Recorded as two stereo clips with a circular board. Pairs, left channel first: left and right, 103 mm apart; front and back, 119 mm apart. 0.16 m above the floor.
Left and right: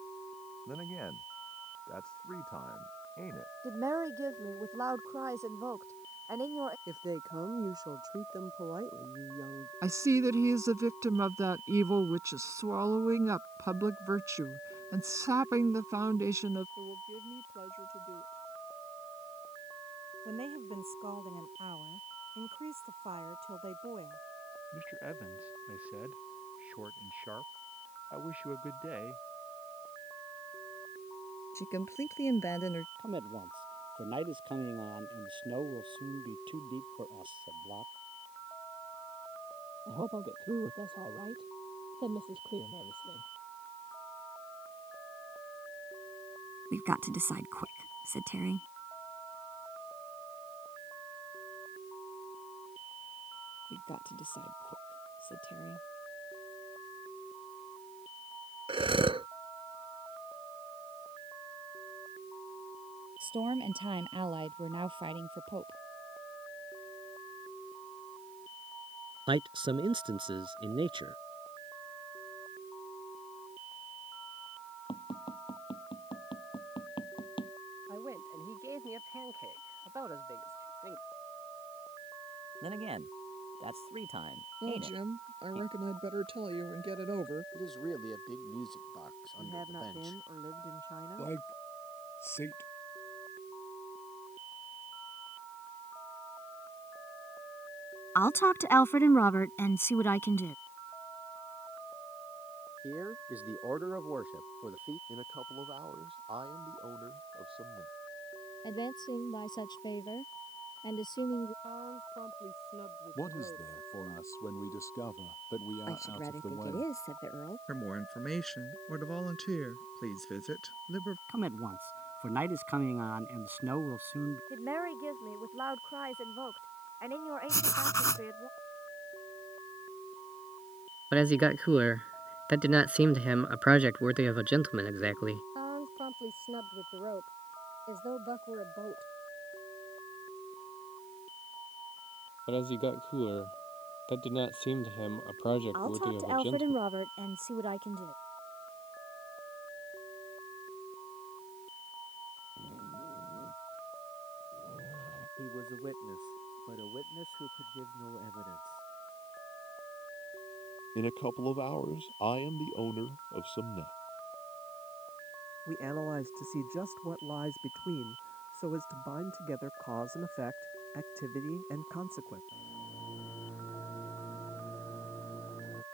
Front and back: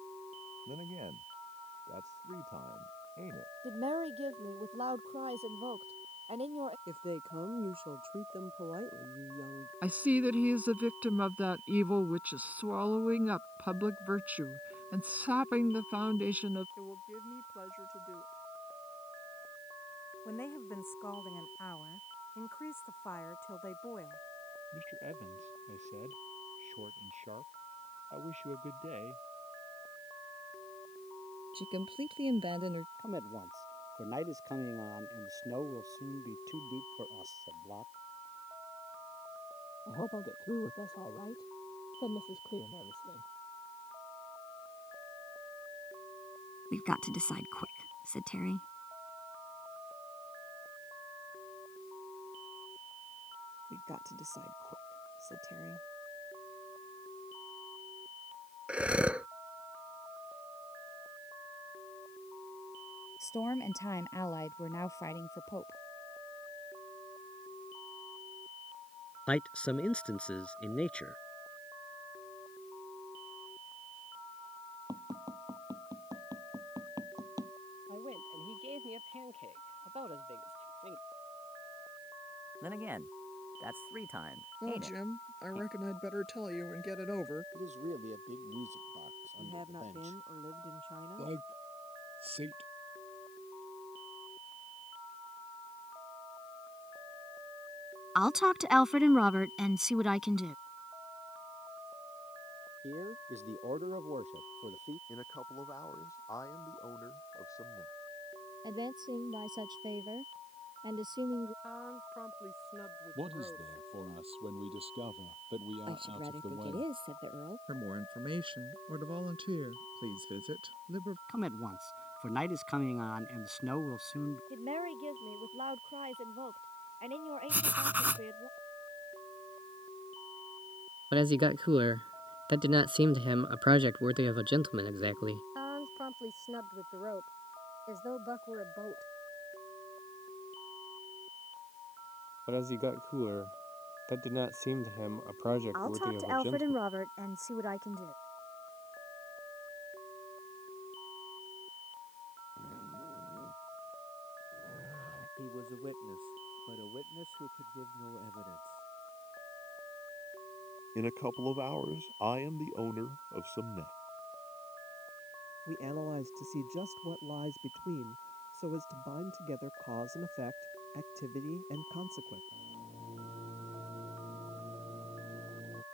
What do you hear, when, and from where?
0.7 s a man speaking: 170° left
3.6 s a woman speaking: 150° right
6.9 s a woman speaking: 140° right
9.8 s a woman speaking: 115° right
16.8 s a woman speaking: 90° right
20.2 s a woman speaking: 70° right
24.7 s a man speaking: 165° right
31.6 s a woman speaking: 150° left
33.0 s a man speaking: 120° right
39.9 s a woman speaking: 55° right
46.7 s a woman speaking: 65° right
53.7 s a woman speaking: 120° left
58.7 s breathing: 100° right
63.2 s a woman speaking: 60° right
69.3 s a man speaking: 80° right
74.9 s tapping: 125° left
77.9 s a man speaking: 150° right
82.6 s a man speaking: 105° right
84.6 s a woman speaking: 90° right
87.5 s a man speaking: 175° left
89.4 s a woman speaking: 140° right
91.2 s a man speaking: 155° left
98.2 s a woman speaking: 100° left
102.8 s a man speaking: 165° right
105.1 s a man speaking: 60° right
108.6 s a woman speaking: 130° left
111.6 s a woman speaking: 90° right
113.2 s a man speaking: 150° left
115.9 s a woman speaking: 145° left
117.7 s a woman speaking: 175° left
121.3 s a man speaking: 100° right
124.5 s a woman speaking: 160° right
127.5 s writing: 115° left
131.1 s a man speaking: 165° right
135.6 s a woman speaking: 120° right
142.5 s a man speaking: 115° left
145.7 s a woman speaking: 115° right
152.6 s a zipper: 80° right
155.4 s a man speaking: 135° right
160.9 s a man speaking: 115° left
165.7 s a man speaking: 160° right
172.5 s a microwave: 155° left